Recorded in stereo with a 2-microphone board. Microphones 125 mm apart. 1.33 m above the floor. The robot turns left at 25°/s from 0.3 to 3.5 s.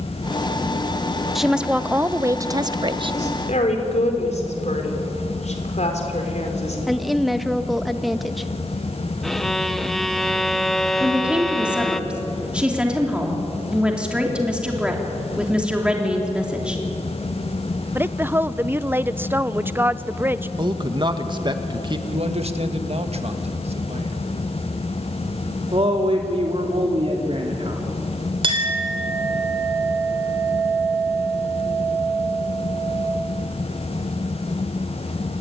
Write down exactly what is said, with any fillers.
She must walk all the way to Testbridge. Very good, Missus Burnham. She clasped her hands as an immeasurable advantage. When they came to the suburbs, she sent him home and went straight to Mister Brett with Mister Redmane's message. But if behold the mutilated stone which guards the bridge... Bull could not expect to keep... You understand it now, Trot. Oh, if we were only at Grand Con.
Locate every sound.
1.4 s a woman speaking: straight ahead, 0.8 m; by 3.2 s 45° right, 0.8 m
3.1 s a woman speaking: 75° left (ahead or behind), 4.5 m; by 6.8 s 65° left (ahead or behind), 4.5 m
6.9 s a woman speaking: centre (ahead or behind), 1.2 m
9.2 s a violin: centre (ahead or behind), 1.0 m
11.0 s a woman speaking: 10° right (ahead or behind), 3.5 m
17.9 s a woman speaking: 15° right (ahead or behind), 0.6 m
20.6 s a man speaking: 40° right (ahead or behind), 1.8 m
22.1 s a man speaking: 55° right (ahead or behind), 1.7 m
25.7 s a man speaking: 50° right (ahead or behind), 2.5 m
28.4 s a clink: 45° right (ahead or behind), 4 m